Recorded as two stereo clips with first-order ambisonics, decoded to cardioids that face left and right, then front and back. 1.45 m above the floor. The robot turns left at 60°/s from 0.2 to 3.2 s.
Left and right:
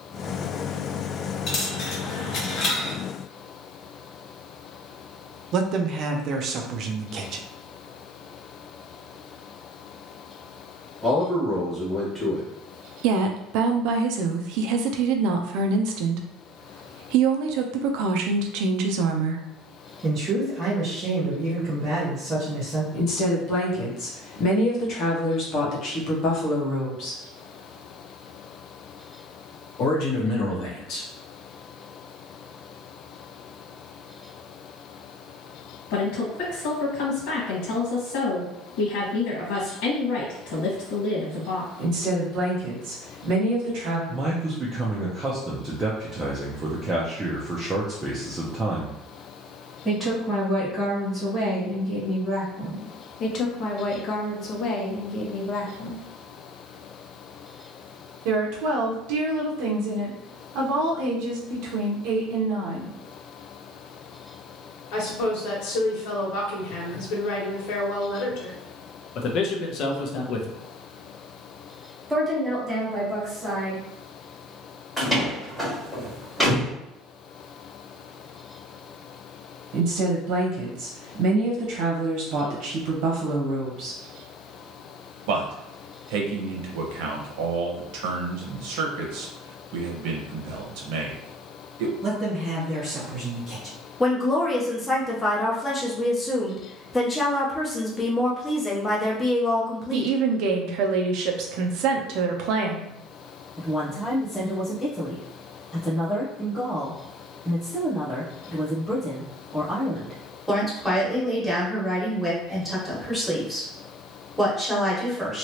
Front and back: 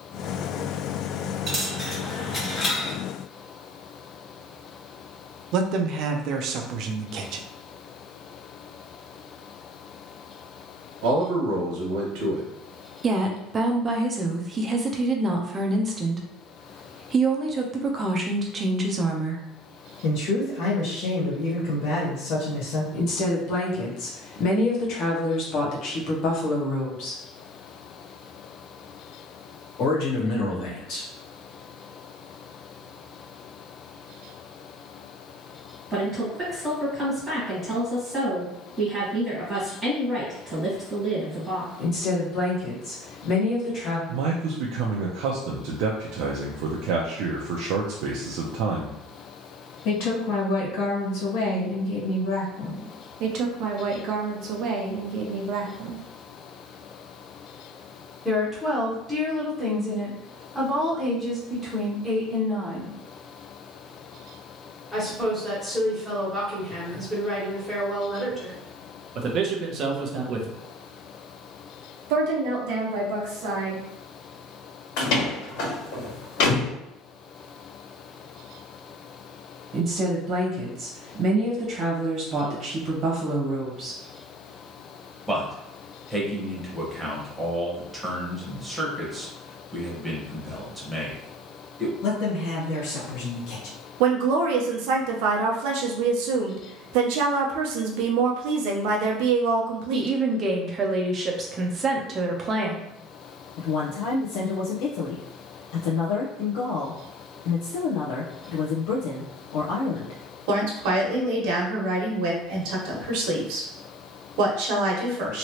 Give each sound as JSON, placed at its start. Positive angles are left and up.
{"t": 1.5, "sound": "a dropped coin", "azimuth_deg": 130, "distance_m": 1.1}
{"t": 5.5, "sound": "a man speaking", "azimuth_deg": -140, "distance_m": 0.5}
{"t": 11.0, "sound": "a man speaking", "azimuth_deg": 170, "distance_m": 1.3}
{"t": 13.0, "sound": "a woman speaking", "azimuth_deg": -110, "distance_m": 0.6}
{"t": 20.0, "sound": "a man speaking", "azimuth_deg": -25, "distance_m": 1.4}
{"t": 22.9, "sound": "a woman speaking", "azimuth_deg": 40, "distance_m": 1.2}
{"t": 29.8, "sound": "a man speaking", "azimuth_deg": 45, "distance_m": 1.4}
{"t": 35.9, "sound": "a woman speaking", "azimuth_deg": 110, "distance_m": 1.4}
{"t": 41.8, "sound": "a woman speaking", "azimuth_deg": -50, "distance_m": 1.4}
{"t": 44.1, "sound": "a man speaking", "azimuth_deg": -165, "distance_m": 0.6}
{"t": 49.9, "sound": "a woman speaking", "azimuth_deg": 5, "distance_m": 1.9}
{"t": 53.2, "sound": "a woman speaking", "azimuth_deg": 140, "distance_m": 0.8}
{"t": 58.2, "sound": "a woman speaking", "azimuth_deg": -85, "distance_m": 1.0}
{"t": 64.9, "sound": "a woman speaking", "azimuth_deg": 90, "distance_m": 1.6}
{"t": 69.2, "sound": "a man speaking", "azimuth_deg": 135, "distance_m": 0.7}
{"t": 72.1, "sound": "a woman speaking", "azimuth_deg": -170, "distance_m": 1.3}
{"t": 75.0, "sound": "a door slam", "azimuth_deg": 0, "distance_m": 1.7}
{"t": 79.7, "sound": "a woman speaking", "azimuth_deg": -120, "distance_m": 1.0}
{"t": 85.3, "sound": "a man speaking", "azimuth_deg": -95, "distance_m": 1.1}
{"t": 92.0, "sound": "a man speaking", "azimuth_deg": -20, "distance_m": 1.5}
{"t": 94.0, "sound": "a woman speaking", "azimuth_deg": 170, "distance_m": 0.8}
{"t": 99.9, "sound": "a woman speaking", "azimuth_deg": -120, "distance_m": 0.6}
{"t": 103.6, "sound": "a woman speaking", "azimuth_deg": 5, "distance_m": 0.7}
{"t": 110.5, "sound": "a woman speaking", "azimuth_deg": 180, "distance_m": 1.2}